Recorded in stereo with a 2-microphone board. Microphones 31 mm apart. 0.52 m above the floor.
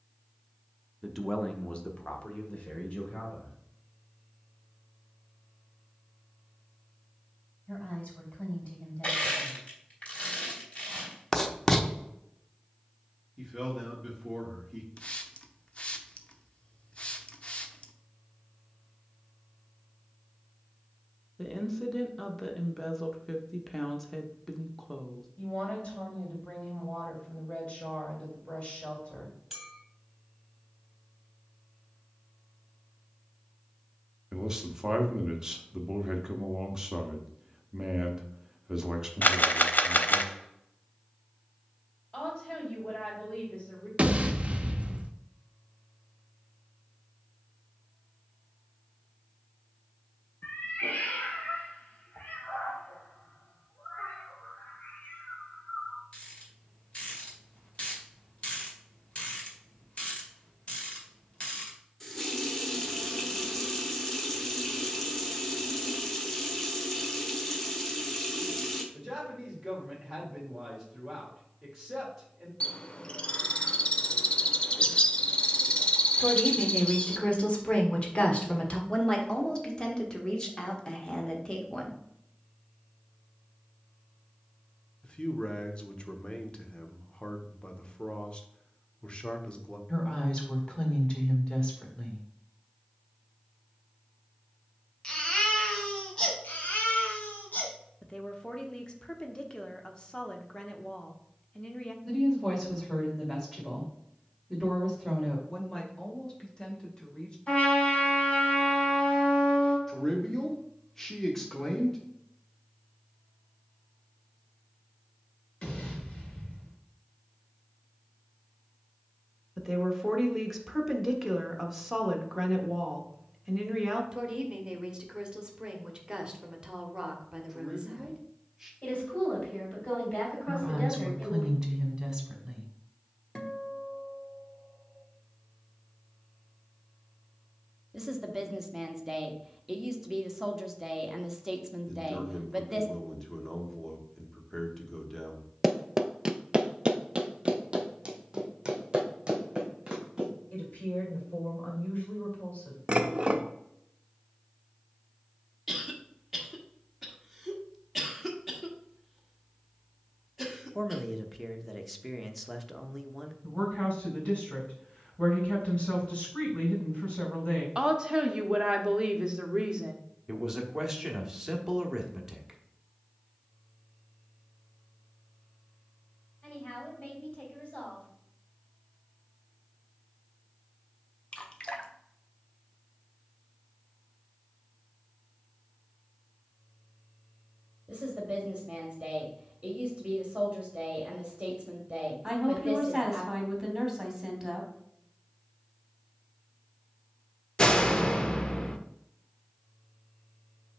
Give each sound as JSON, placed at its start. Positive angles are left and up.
{"t": 1.0, "sound": "a man speaking", "side_deg": -5, "distance_m": 0.7}
{"t": 7.7, "sound": "a woman speaking", "side_deg": 40, "distance_m": 3.0}
{"t": 9.0, "sound": "crushing", "side_deg": 40, "distance_m": 3.0}
{"t": 11.3, "sound": "writing", "side_deg": 10, "distance_m": 0.7}
{"t": 13.4, "sound": "a man speaking", "side_deg": 5, "distance_m": 1.3}
{"t": 15.0, "sound": "a hiss", "side_deg": 35, "distance_m": 0.7}
{"t": 21.4, "sound": "a woman speaking", "side_deg": 5, "distance_m": 0.8}
{"t": 25.4, "sound": "a woman speaking", "side_deg": 35, "distance_m": 3.0}
{"t": 29.5, "sound": "a clink", "side_deg": -5, "distance_m": 2.0}
{"t": 34.3, "sound": "a man speaking", "side_deg": -20, "distance_m": 1.0}
{"t": 39.2, "sound": "a camera shutter", "side_deg": 75, "distance_m": 0.5}
{"t": 42.1, "sound": "a woman speaking", "side_deg": 30, "distance_m": 3.0}
{"t": 44.0, "sound": "an explosion", "side_deg": -45, "distance_m": 0.6}
{"t": 50.4, "sound": "a cat meowing", "side_deg": 70, "distance_m": 1.4}
{"t": 56.1, "sound": "a rattle", "side_deg": 35, "distance_m": 2.0}
{"t": 62.0, "sound": "a running tap", "side_deg": 10, "distance_m": 1.0}
{"t": 68.9, "sound": "a man speaking", "side_deg": 0, "distance_m": 1.8}
{"t": 72.6, "sound": "a bird", "side_deg": 35, "distance_m": 0.6}
{"t": 76.2, "sound": "a woman speaking", "side_deg": 40, "distance_m": 1.4}
{"t": 78.9, "sound": "a woman speaking", "side_deg": 25, "distance_m": 1.4}
{"t": 85.0, "sound": "a man speaking", "side_deg": 30, "distance_m": 0.9}
{"t": 89.9, "sound": "a woman speaking", "side_deg": 25, "distance_m": 1.8}
{"t": 95.0, "sound": "a baby crying", "side_deg": 25, "distance_m": 1.4}
{"t": 96.4, "sound": "a baby crying", "side_deg": 60, "distance_m": 1.6}
{"t": 98.0, "sound": "a woman speaking", "side_deg": 25, "distance_m": 1.0}
{"t": 102.0, "sound": "a woman speaking", "side_deg": 0, "distance_m": 2.0}
{"t": 105.5, "sound": "a woman speaking", "side_deg": 30, "distance_m": 1.8}
{"t": 107.5, "sound": "a trumpet", "side_deg": 40, "distance_m": 2.5}
{"t": 109.9, "sound": "a man speaking", "side_deg": 10, "distance_m": 1.0}
{"t": 115.6, "sound": "an explosion", "side_deg": 35, "distance_m": 2.5}
{"t": 119.6, "sound": "a woman speaking", "side_deg": -5, "distance_m": 1.1}
{"t": 124.1, "sound": "a woman speaking", "side_deg": -30, "distance_m": 1.2}
{"t": 127.5, "sound": "a man speaking", "side_deg": -15, "distance_m": 1.3}
{"t": 128.8, "sound": "a woman speaking", "side_deg": 40, "distance_m": 3.0}
{"t": 130.5, "sound": "a woman speaking", "side_deg": -20, "distance_m": 1.9}
{"t": 133.3, "sound": "a guitar", "side_deg": 20, "distance_m": 1.0}
{"t": 137.9, "sound": "a woman speaking", "side_deg": -15, "distance_m": 0.9}
{"t": 141.9, "sound": "a man speaking", "side_deg": 10, "distance_m": 1.1}
{"t": 145.6, "sound": "running footsteps", "side_deg": -5, "distance_m": 0.5}
{"t": 150.5, "sound": "a woman speaking", "side_deg": 55, "distance_m": 2.5}
{"t": 152.9, "sound": "dishes clattering", "side_deg": -35, "distance_m": 0.6}
{"t": 155.7, "sound": "a cough", "side_deg": -5, "distance_m": 1.3}
{"t": 160.8, "sound": "a man speaking", "side_deg": 0, "distance_m": 0.7}
{"t": 163.4, "sound": "a woman speaking", "side_deg": 40, "distance_m": 3.5}
{"t": 167.8, "sound": "a woman speaking", "side_deg": -25, "distance_m": 0.9}
{"t": 170.3, "sound": "a man speaking", "side_deg": -15, "distance_m": 1.2}
{"t": 176.4, "sound": "a woman speaking", "side_deg": 40, "distance_m": 3.0}
{"t": 181.3, "sound": "dripping", "side_deg": 35, "distance_m": 0.9}
{"t": 187.9, "sound": "a woman speaking", "side_deg": -30, "distance_m": 1.3}
{"t": 192.2, "sound": "a woman speaking", "side_deg": -10, "distance_m": 2.5}
{"t": 197.6, "sound": "a door slam", "side_deg": 30, "distance_m": 0.7}